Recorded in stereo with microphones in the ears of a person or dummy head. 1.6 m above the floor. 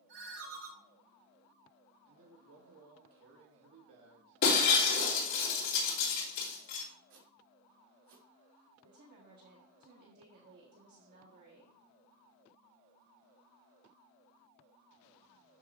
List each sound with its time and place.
0.1 s a ringtone: 65° right (ahead or behind), 5.5 m
2.1 s a man speaking: 70° right (ahead or behind), 1.8 m
4.4 s breaking glass: 60° left (ahead or behind), 3 m
7.1 s footsteps: 65° right (ahead or behind), 4.5 m; by 8.2 s 70° right (ahead or behind), 4.5 m
8.8 s a woman speaking: 55° right (ahead or behind), 1.6 m